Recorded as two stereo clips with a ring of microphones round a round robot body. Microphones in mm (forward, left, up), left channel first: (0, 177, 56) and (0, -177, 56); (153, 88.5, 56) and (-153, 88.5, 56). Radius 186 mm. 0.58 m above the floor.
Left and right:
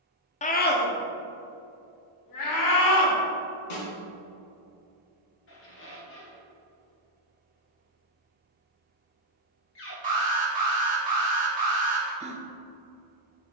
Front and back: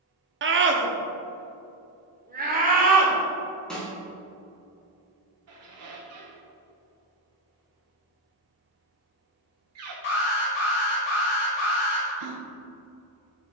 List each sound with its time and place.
0.4 s a scream: 150° left, 0.9 m; by 3.1 s 115° left, 2 m
3.7 s a snare drum: 85° left, 2.5 m
5.5 s a squeak: 145° left, 1.6 m
10.0 s an alarm: 30° right, 2.5 m
12.2 s a gasp: 160° right, 0.7 m